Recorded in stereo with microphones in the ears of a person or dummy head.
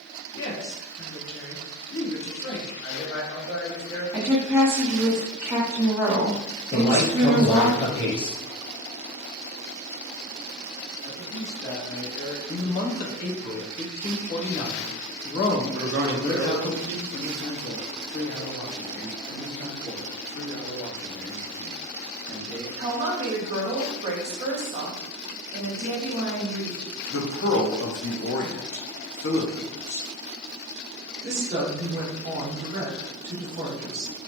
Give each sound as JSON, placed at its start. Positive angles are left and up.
{"t": 0.3, "sound": "a woman speaking", "side_deg": 70, "distance_m": 0.8}
{"t": 2.8, "sound": "a man speaking", "side_deg": 75, "distance_m": 1.5}
{"t": 4.1, "sound": "a woman speaking", "side_deg": -10, "distance_m": 0.7}
{"t": 6.7, "sound": "a man speaking", "side_deg": 35, "distance_m": 0.7}
{"t": 11.0, "sound": "a man speaking", "side_deg": 70, "distance_m": 1.0}
{"t": 12.5, "sound": "a man speaking", "side_deg": 50, "distance_m": 0.8}
{"t": 15.7, "sound": "a man speaking", "side_deg": -65, "distance_m": 0.5}
{"t": 17.1, "sound": "a man speaking", "side_deg": 65, "distance_m": 0.7}
{"t": 19.2, "sound": "a man speaking", "side_deg": 65, "distance_m": 1.7}
{"t": 22.8, "sound": "a woman speaking", "side_deg": -45, "distance_m": 0.9}
{"t": 27.1, "sound": "a man speaking", "side_deg": 75, "distance_m": 0.6}
{"t": 31.2, "sound": "a woman speaking", "side_deg": -45, "distance_m": 1.1}